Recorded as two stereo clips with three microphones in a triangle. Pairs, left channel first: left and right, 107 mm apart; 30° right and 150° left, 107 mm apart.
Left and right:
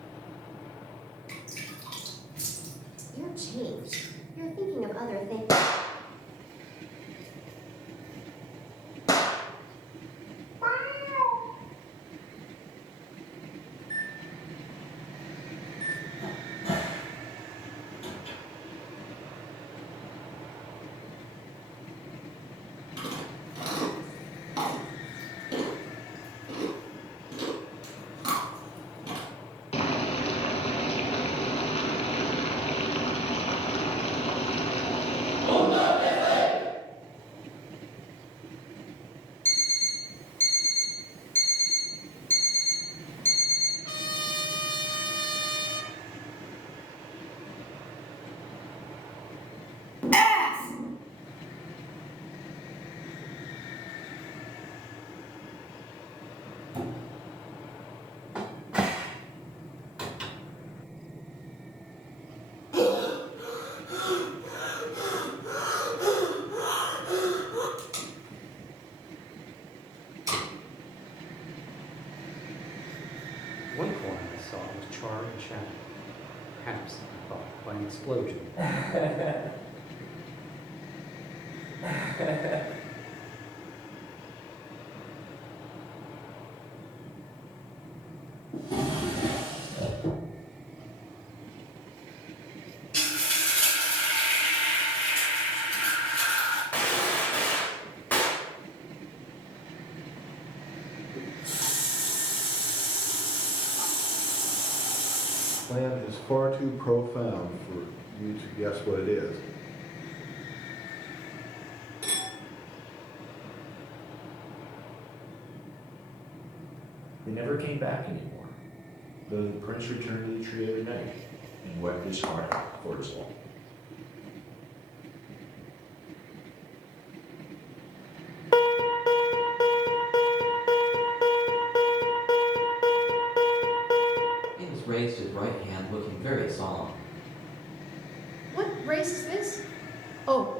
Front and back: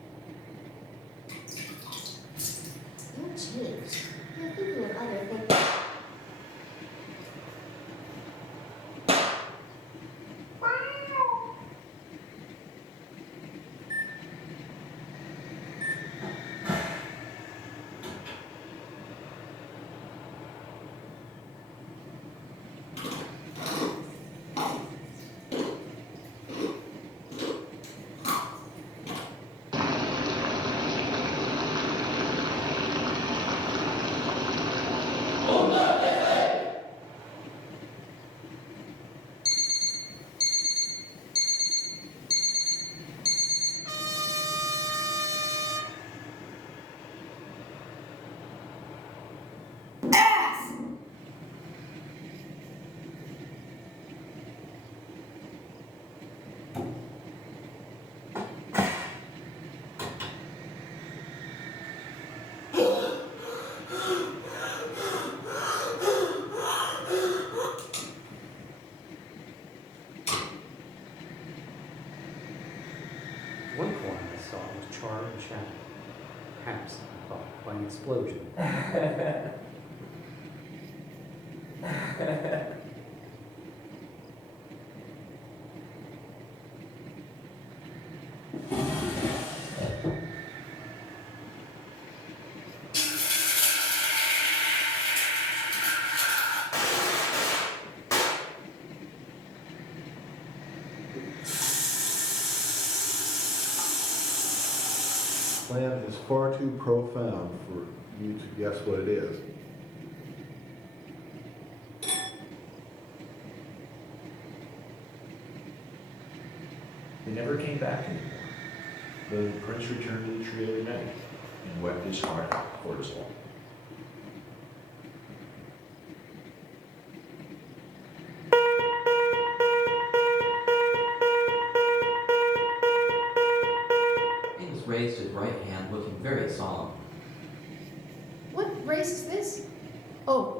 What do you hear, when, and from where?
1.3 s dripping: 10° left, 2.5 m
3.1 s a woman speaking: 30° right, 1.4 m
5.5 s a gunshot: 145° left, 0.8 m
10.6 s a cat meowing: 30° right, 3.5 m
13.8 s a microwave: 120° left, 0.9 m
16.2 s a cupboard door: 75° left, 2 m
23.0 s chewing: 40° right, 2.5 m
29.7 s boiling: 105° left, 0.8 m
35.4 s a shout: 50° right, 2.5 m
39.5 s an alarm clock: 20° left, 1.3 m
43.9 s a trumpet: 105° left, 0.6 m
50.0 s a shout: 150° left, 1.1 m
56.7 s a squeak: 125° right, 1.3 m
58.4 s a cupboard door: 160° right, 0.9 m
62.7 s breathing: 30° left, 1.1 m
67.8 s tape being pulled: 30° right, 2 m
73.7 s a man speaking: 155° left, 1.0 m
78.6 s laughter: 45° left, 2 m
81.8 s laughter: 30° right, 1.7 m
88.5 s a drawer: 40° left, 2.5 m
92.9 s frying: 10° left, 3 m
96.7 s a gunshot: 20° left, 1.3 m
101.1 s a running tap: 65° left, 1.5 m
105.7 s a man speaking: 135° left, 0.8 m
112.0 s a clink: 20° right, 3.5 m
117.2 s a man speaking: 85° right, 1.4 m
122.2 s a crack: 150° right, 1.0 m
128.5 s an alarm: 100° left, 0.7 m
134.6 s a man speaking: 95° left, 2.0 m
138.5 s a woman speaking: 170° right, 1.1 m